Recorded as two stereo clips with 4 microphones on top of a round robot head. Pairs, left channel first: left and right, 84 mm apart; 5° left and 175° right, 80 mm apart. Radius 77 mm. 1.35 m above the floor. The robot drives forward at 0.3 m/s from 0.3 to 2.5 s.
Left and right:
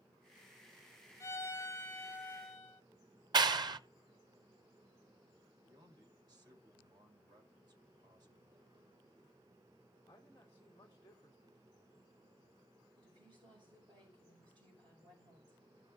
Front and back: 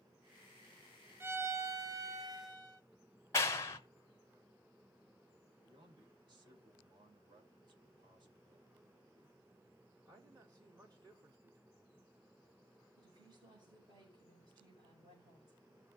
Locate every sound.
1.2 s a violin: 135° left, 0.7 m; by 2.8 s 155° left, 0.9 m
3.3 s a clap: 55° right, 0.6 m
5.6 s a man speaking: 135° right, 1.6 m
10.1 s a man speaking: 165° left, 2.5 m
13.0 s a woman speaking: 125° right, 5.5 m